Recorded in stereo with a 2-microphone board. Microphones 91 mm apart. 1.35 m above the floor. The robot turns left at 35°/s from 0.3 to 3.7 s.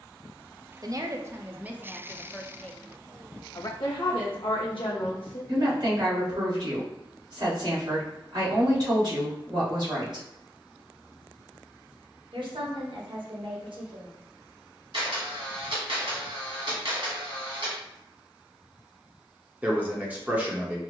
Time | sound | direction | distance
0.8 | a woman speaking | 40° right (ahead or behind) | 0.5 m
3.8 | a woman speaking | 70° left (ahead or behind) | 1.1 m
5.5 | a woman speaking | 50° right (ahead or behind) | 1.7 m
12.3 | a woman speaking | 65° right (ahead or behind) | 1.2 m
14.9 | a camera shutter | 65° right (ahead or behind) | 1.8 m
19.6 | a man speaking | 15° right (ahead or behind) | 1.0 m